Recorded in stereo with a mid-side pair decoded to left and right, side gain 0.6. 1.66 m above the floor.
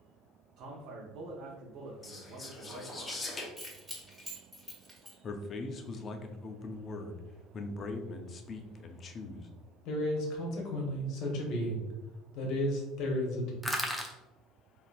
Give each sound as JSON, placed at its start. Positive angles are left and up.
{"t": 0.6, "sound": "a man speaking", "azimuth_deg": -70, "distance_m": 0.8}
{"t": 2.0, "sound": "whispering", "azimuth_deg": 25, "distance_m": 1.0}
{"t": 3.6, "sound": "keys jangling", "azimuth_deg": -15, "distance_m": 2.0}
{"t": 5.2, "sound": "a man speaking", "azimuth_deg": 40, "distance_m": 0.5}
{"t": 9.8, "sound": "a man speaking", "azimuth_deg": 65, "distance_m": 1.0}
{"t": 13.6, "sound": "crushing", "azimuth_deg": 0, "distance_m": 0.6}